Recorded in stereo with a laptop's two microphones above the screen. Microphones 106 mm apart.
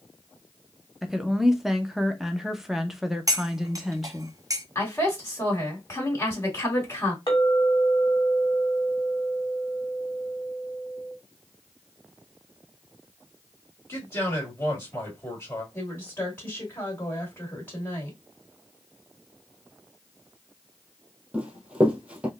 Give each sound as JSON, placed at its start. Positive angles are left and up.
{"t": 1.0, "sound": "a woman speaking", "side_deg": -5, "distance_m": 0.7}
{"t": 3.3, "sound": "cutlery clinking", "side_deg": -35, "distance_m": 0.6}
{"t": 4.8, "sound": "a woman speaking", "side_deg": 25, "distance_m": 2.0}
{"t": 7.3, "sound": "a clink", "side_deg": 40, "distance_m": 1.6}
{"t": 13.9, "sound": "a man speaking", "side_deg": 20, "distance_m": 2.0}
{"t": 15.7, "sound": "a woman speaking", "side_deg": 20, "distance_m": 2.0}
{"t": 21.3, "sound": "running footsteps", "side_deg": -10, "distance_m": 1.2}